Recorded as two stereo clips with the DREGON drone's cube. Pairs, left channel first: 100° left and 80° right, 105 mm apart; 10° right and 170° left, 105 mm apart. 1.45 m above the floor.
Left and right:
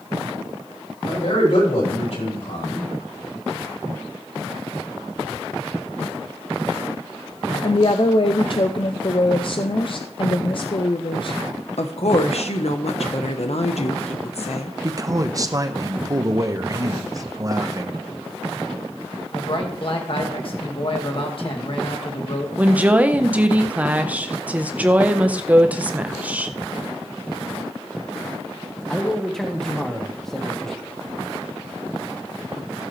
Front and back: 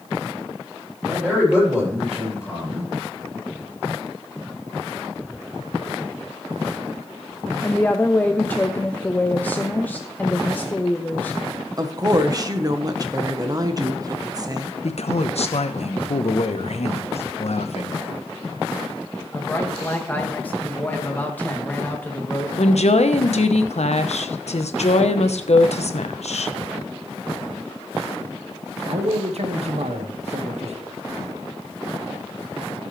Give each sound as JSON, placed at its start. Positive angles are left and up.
{"t": 1.1, "sound": "a man speaking", "azimuth_deg": 85, "distance_m": 7.5}
{"t": 7.6, "sound": "a woman speaking", "azimuth_deg": 60, "distance_m": 0.6}
{"t": 11.8, "sound": "a woman speaking", "azimuth_deg": 115, "distance_m": 1.2}
{"t": 14.8, "sound": "a man speaking", "azimuth_deg": -20, "distance_m": 1.0}
{"t": 19.3, "sound": "a man speaking", "azimuth_deg": 65, "distance_m": 1.9}
{"t": 22.6, "sound": "a woman speaking", "azimuth_deg": 0, "distance_m": 1.0}
{"t": 28.9, "sound": "a man speaking", "azimuth_deg": -175, "distance_m": 1.3}